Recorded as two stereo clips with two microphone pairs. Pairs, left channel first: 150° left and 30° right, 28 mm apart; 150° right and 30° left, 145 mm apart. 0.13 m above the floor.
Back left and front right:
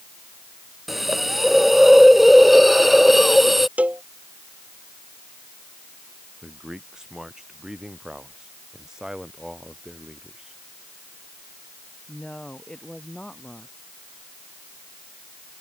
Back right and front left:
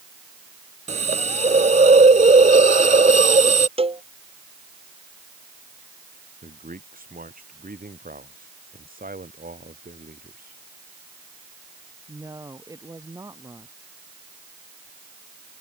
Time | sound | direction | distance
0.9 | a hiss | 55° left | ?
3.8 | a cowbell | 15° right | ?
6.4 | a man speaking | 35° left | ?
12.1 | a woman speaking | 95° left | ?